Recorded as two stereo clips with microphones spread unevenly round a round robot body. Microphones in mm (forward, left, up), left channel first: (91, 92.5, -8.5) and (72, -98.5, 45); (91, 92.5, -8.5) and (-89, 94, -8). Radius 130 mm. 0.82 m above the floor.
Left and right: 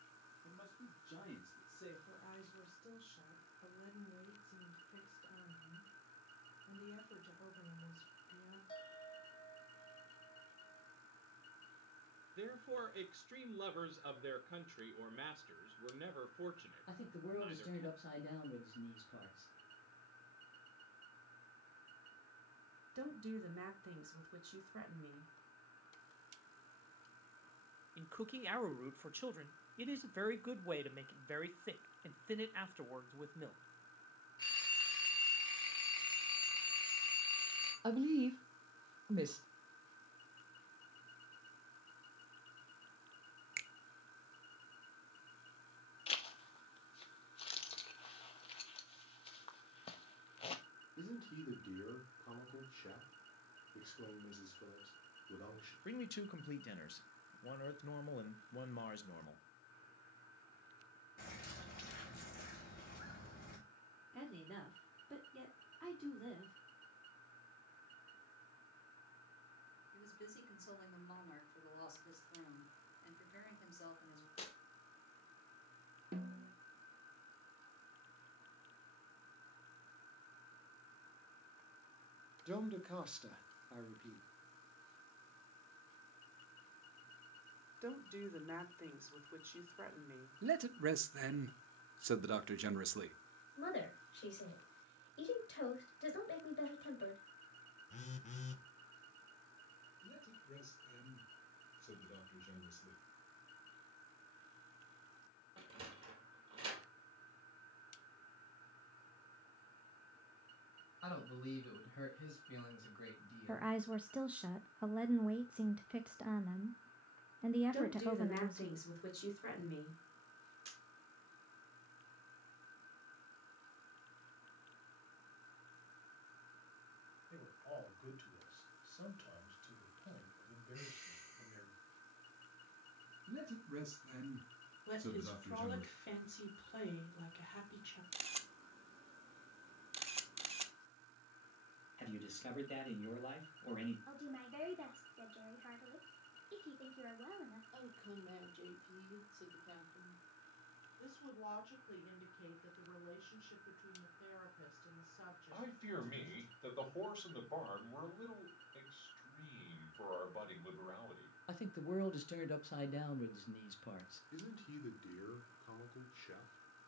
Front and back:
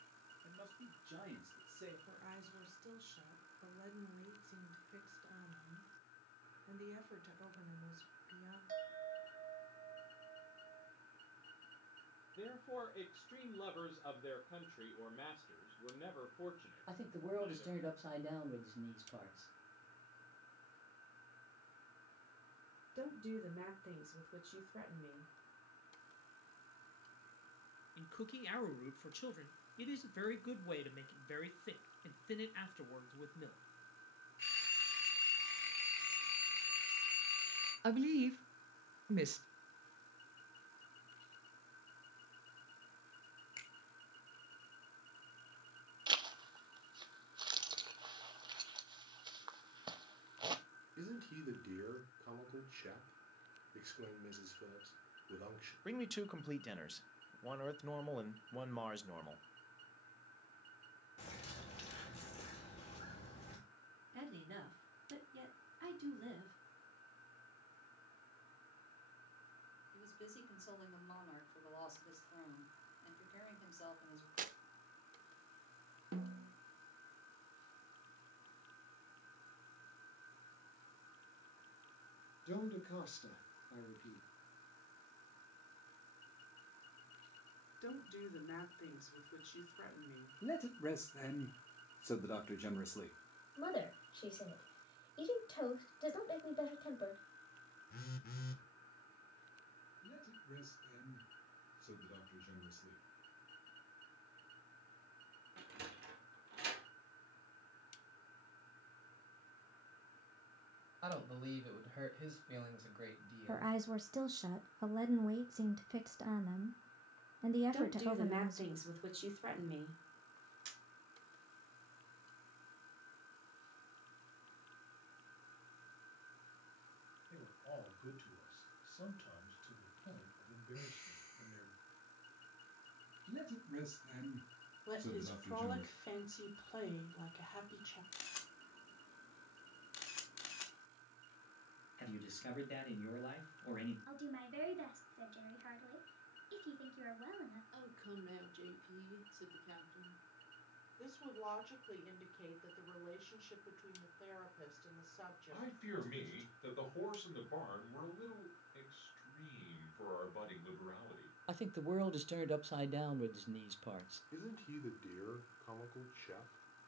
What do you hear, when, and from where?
0.4 s a man speaking: 150° left, 1.7 m
2.1 s a woman speaking: 150° left, 2 m
8.7 s a bell: 140° left, 1.0 m
12.4 s a man speaking: 65° right, 0.9 m
16.9 s a man speaking: 105° left, 1.6 m
22.9 s a woman speaking: 130° right, 1.1 m
28.0 s a man speaking: 5° right, 0.9 m
34.4 s a phone ringing: 15° left, 1.8 m
37.8 s a woman speaking: 175° right, 0.7 m
43.6 s a finger snap: 60° right, 0.5 m
46.1 s a zipper: 120° left, 0.6 m
51.0 s a man speaking: 150° left, 1.9 m
55.9 s a man speaking: 90° left, 0.8 m
61.2 s a bird: 50° left, 3 m
64.1 s a woman speaking: 160° left, 2.5 m
69.9 s a woman speaking: 55° left, 3 m
74.4 s tearing paper: 160° left, 0.6 m
76.1 s a snare drum: 155° right, 0.6 m
82.5 s a man speaking: straight ahead, 1.6 m
87.8 s a woman speaking: 15° right, 1.8 m
90.4 s a man speaking: 80° right, 0.6 m
93.6 s a woman speaking: 65° left, 3 m
97.9 s a phone buzzing: 35° left, 0.9 m
100.0 s a man speaking: 35° left, 5 m
105.6 s a sliding door: 170° right, 1.7 m
111.0 s a man speaking: 115° left, 3.5 m
113.5 s a woman speaking: 150° left, 0.5 m
117.7 s a woman speaking: 120° left, 3 m
120.7 s a camera shutter: 155° right, 1.0 m
127.3 s a man speaking: 40° left, 4.5 m
130.7 s breathing: 35° left, 4.5 m
133.3 s a man speaking: 140° right, 1.4 m
134.9 s a woman speaking: 70° left, 2.5 m
138.1 s a camera shutter: 30° right, 0.9 m
142.0 s a man speaking: 30° left, 4 m
144.1 s a woman speaking: 175° left, 2.0 m
147.7 s a woman speaking: 165° right, 1.5 m
151.0 s a woman speaking: 90° left, 2.5 m
155.5 s a man speaking: 20° left, 3.5 m
161.5 s a man speaking: 125° left, 0.8 m
164.3 s a man speaking: 80° left, 1.7 m